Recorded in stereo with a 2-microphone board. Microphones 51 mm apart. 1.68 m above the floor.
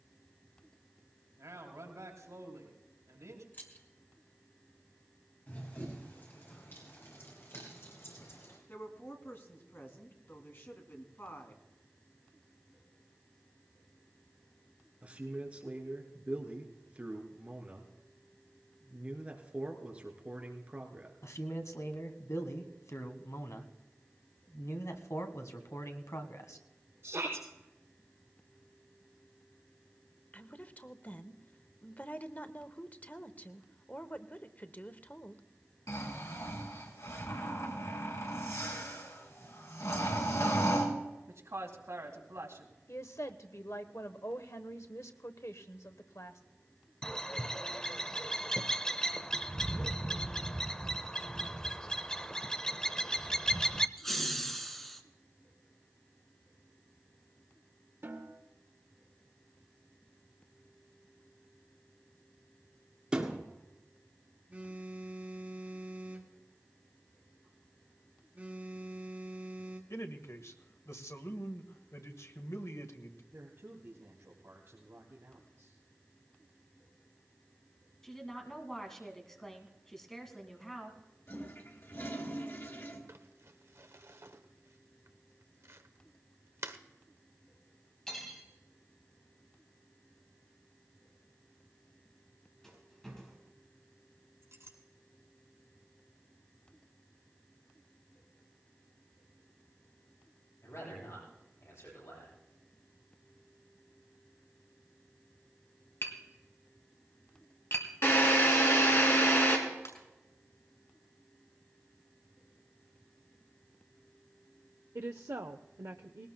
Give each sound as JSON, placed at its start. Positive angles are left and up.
{"t": 1.4, "sound": "a man speaking", "side_deg": -85, "distance_m": 4.5}
{"t": 3.5, "sound": "keys jangling", "side_deg": 35, "distance_m": 1.8}
{"t": 5.5, "sound": "running footsteps", "side_deg": 40, "distance_m": 5.5}
{"t": 8.7, "sound": "a woman speaking", "side_deg": 50, "distance_m": 2.5}
{"t": 15.0, "sound": "a man speaking", "side_deg": -25, "distance_m": 3.0}
{"t": 21.2, "sound": "a man speaking", "side_deg": 75, "distance_m": 1.5}
{"t": 27.0, "sound": "a shout", "side_deg": -55, "distance_m": 3.5}
{"t": 30.3, "sound": "a woman speaking", "side_deg": 30, "distance_m": 0.9}
{"t": 35.9, "sound": "snoring", "side_deg": 75, "distance_m": 4.0}
{"t": 41.3, "sound": "a woman speaking", "side_deg": -70, "distance_m": 2.5}
{"t": 42.9, "sound": "a woman speaking", "side_deg": 70, "distance_m": 1.0}
{"t": 47.0, "sound": "a bird", "side_deg": 15, "distance_m": 0.5}
{"t": 54.0, "sound": "laughter", "side_deg": 10, "distance_m": 2.0}
{"t": 58.0, "sound": "a snare drum", "side_deg": -50, "distance_m": 1.8}
{"t": 63.1, "sound": "a thud", "side_deg": -20, "distance_m": 1.9}
{"t": 64.5, "sound": "a phone buzzing", "side_deg": -30, "distance_m": 1.4}
{"t": 69.9, "sound": "a man speaking", "side_deg": 70, "distance_m": 1.4}
{"t": 73.3, "sound": "a man speaking", "side_deg": -55, "distance_m": 2.5}
{"t": 78.0, "sound": "a woman speaking", "side_deg": 10, "distance_m": 1.7}
{"t": 81.3, "sound": "a toilet flushing", "side_deg": 50, "distance_m": 2.5}
{"t": 83.1, "sound": "crumpling", "side_deg": -60, "distance_m": 0.9}
{"t": 88.1, "sound": "cutlery clinking", "side_deg": 10, "distance_m": 3.0}
{"t": 92.6, "sound": "a rattle", "side_deg": 10, "distance_m": 5.0}
{"t": 94.4, "sound": "a clink", "side_deg": -60, "distance_m": 4.0}
{"t": 100.6, "sound": "a man speaking", "side_deg": 65, "distance_m": 9.0}
{"t": 106.0, "sound": "tapping", "side_deg": 55, "distance_m": 2.5}
{"t": 108.0, "sound": "a drill", "side_deg": 50, "distance_m": 3.5}
{"t": 109.8, "sound": "a ringtone", "side_deg": 70, "distance_m": 6.0}
{"t": 115.0, "sound": "a woman speaking", "side_deg": -75, "distance_m": 0.6}